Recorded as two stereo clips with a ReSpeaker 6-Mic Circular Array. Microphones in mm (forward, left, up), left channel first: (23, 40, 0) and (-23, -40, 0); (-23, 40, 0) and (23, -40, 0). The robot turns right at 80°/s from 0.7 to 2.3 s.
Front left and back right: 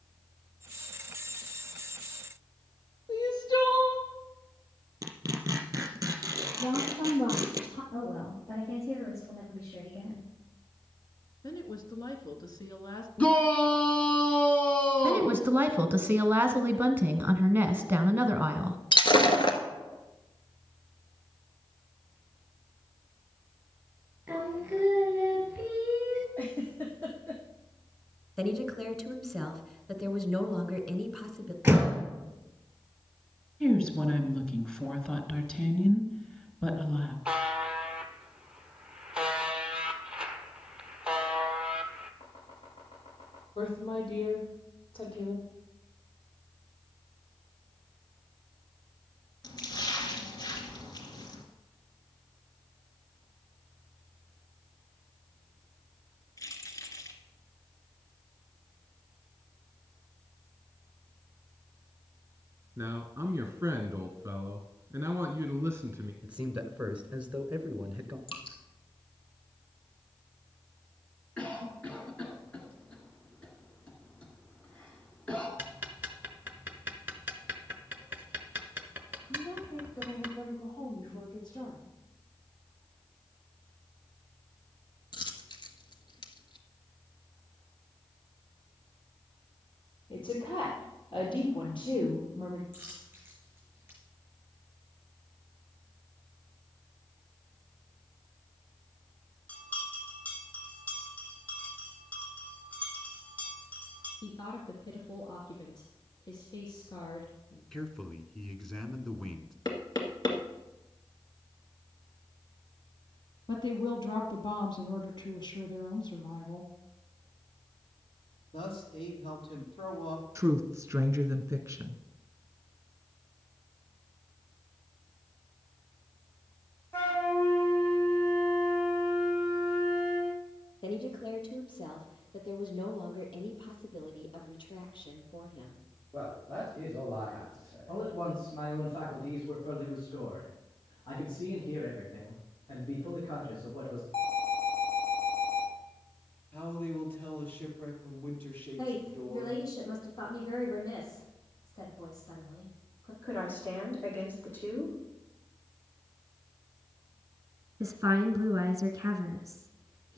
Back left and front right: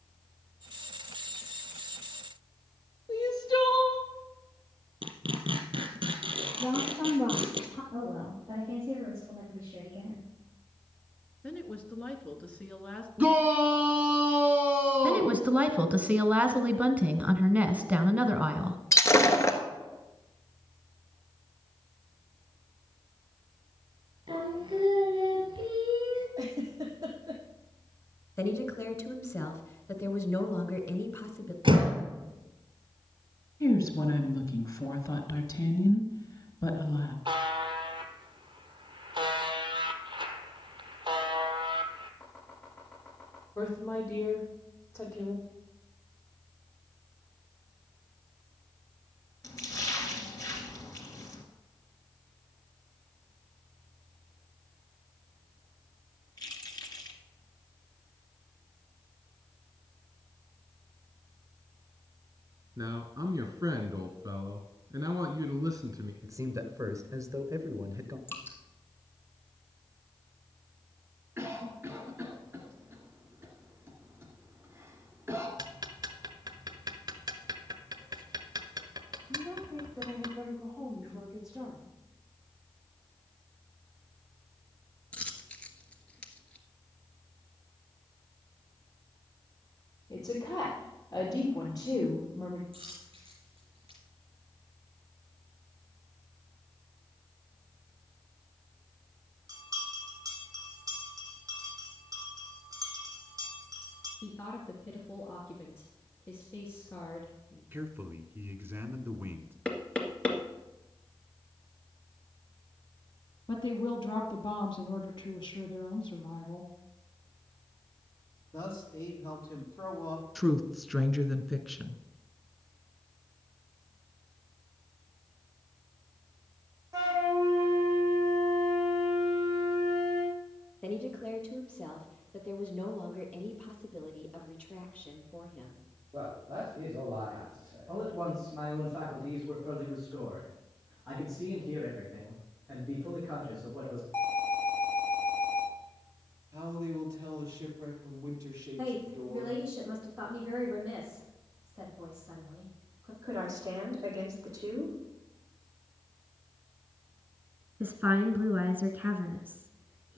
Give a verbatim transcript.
Please Rom-com box. Ha- oh well, but I can't say the rest. Will never be straight again. And it was delightful to see a las- And it was delightful to see a lazuli bunting on her nest down another aisle. Uncle, please. Then he declared to himself that there was no longer any possibility. Here's what I'm looking for, thought D'Artagnan, but alas. Bertha, my dear, said Caleb. Now, I'm your friend, old fellow, and I want you to listen to me. It seemed at first as though everyone had gone. You don't think that I had better go home before it gets dark? It's a cut. A deep one, too, murmured. He thought of the pitiful occupant, his face scarred. Carefully, he examined the wings. But they will drop the bombs in order to assure their own survival. Thus, Dave helped him throw off truth stranger than fiction. Then he declared to himself that there was no longer any possibility of retraction for him. Well, that is all I have to say. All at once, my own faculties were fully restored. I could see and hear everything, and be fully conscious of what was... How they will tell a shipwreck when winter shakes Wait, the door. Your ladyship must have thought me very remiss, said a voice suddenly. Could I stand against the two? His fine blue eyes are cavernous.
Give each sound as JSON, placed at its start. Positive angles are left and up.
{"t": 3.1, "sound": "crying", "azimuth_deg": 85, "distance_m": 1.7}
{"t": 5.0, "sound": "tearing paper", "azimuth_deg": -65, "distance_m": 1.5}
{"t": 6.6, "sound": "a woman speaking", "azimuth_deg": 30, "distance_m": 4.0}
{"t": 7.9, "sound": "a woman speaking", "azimuth_deg": 0, "distance_m": 4.5}
{"t": 11.4, "sound": "a woman speaking", "azimuth_deg": 45, "distance_m": 1.8}
{"t": 13.2, "sound": "a shout", "azimuth_deg": 0, "distance_m": 1.4}
{"t": 15.0, "sound": "a woman speaking", "azimuth_deg": -100, "distance_m": 1.1}
{"t": 18.9, "sound": "breaking glass", "azimuth_deg": 65, "distance_m": 1.1}
{"t": 24.3, "sound": "singing", "azimuth_deg": -45, "distance_m": 3.0}
{"t": 26.4, "sound": "a giggle", "azimuth_deg": -10, "distance_m": 3.0}
{"t": 28.4, "sound": "a woman speaking", "azimuth_deg": 150, "distance_m": 1.6}
{"t": 31.6, "sound": "a door slam", "azimuth_deg": -50, "distance_m": 2.5}
{"t": 33.6, "sound": "a woman speaking", "azimuth_deg": 140, "distance_m": 2.0}
{"t": 37.2, "sound": "a buzzer", "azimuth_deg": -40, "distance_m": 1.4}
{"t": 42.2, "sound": "chopping", "azimuth_deg": 50, "distance_m": 7.0}
{"t": 43.5, "sound": "a woman speaking", "azimuth_deg": 55, "distance_m": 6.5}
{"t": 49.4, "sound": "a splash", "azimuth_deg": 75, "distance_m": 2.5}
{"t": 56.4, "sound": "keys jangling", "azimuth_deg": 100, "distance_m": 1.5}
{"t": 62.8, "sound": "a man speaking", "azimuth_deg": -75, "distance_m": 1.6}
{"t": 66.2, "sound": "a man speaking", "azimuth_deg": -55, "distance_m": 1.3}
{"t": 68.3, "sound": "dripping", "azimuth_deg": 55, "distance_m": 2.0}
{"t": 71.4, "sound": "a cough", "azimuth_deg": -10, "distance_m": 1.9}
{"t": 75.6, "sound": "ticking", "azimuth_deg": -55, "distance_m": 1.2}
{"t": 79.3, "sound": "a woman speaking", "azimuth_deg": 25, "distance_m": 7.0}
{"t": 85.1, "sound": "a dropped coin", "azimuth_deg": 45, "distance_m": 1.2}
{"t": 90.1, "sound": "a woman speaking", "azimuth_deg": 75, "distance_m": 3.5}
{"t": 92.7, "sound": "a dropped coin", "azimuth_deg": -50, "distance_m": 4.5}
{"t": 99.5, "sound": "a bell", "azimuth_deg": -10, "distance_m": 3.0}
{"t": 104.2, "sound": "a woman speaking", "azimuth_deg": 60, "distance_m": 2.5}
{"t": 107.7, "sound": "a man speaking", "azimuth_deg": -20, "distance_m": 1.3}
{"t": 109.7, "sound": "knocking", "azimuth_deg": 45, "distance_m": 2.0}
{"t": 113.5, "sound": "a woman speaking", "azimuth_deg": 90, "distance_m": 3.0}
{"t": 118.5, "sound": "a man speaking", "azimuth_deg": 60, "distance_m": 4.5}
{"t": 120.3, "sound": "a woman speaking", "azimuth_deg": -160, "distance_m": 1.2}
{"t": 126.9, "sound": "a flute", "azimuth_deg": -5, "distance_m": 4.0}
{"t": 130.8, "sound": "a woman speaking", "azimuth_deg": 40, "distance_m": 3.5}
{"t": 136.1, "sound": "a man speaking", "azimuth_deg": -10, "distance_m": 4.5}
{"t": 137.9, "sound": "a man speaking", "azimuth_deg": 30, "distance_m": 8.5}
{"t": 144.1, "sound": "an alarm", "azimuth_deg": 55, "distance_m": 5.0}
{"t": 146.5, "sound": "a man speaking", "azimuth_deg": -5, "distance_m": 4.0}
{"t": 148.8, "sound": "a woman speaking", "azimuth_deg": 15, "distance_m": 6.5}
{"t": 153.2, "sound": "a woman speaking", "azimuth_deg": -10, "distance_m": 5.5}
{"t": 157.8, "sound": "a woman speaking", "azimuth_deg": -105, "distance_m": 1.4}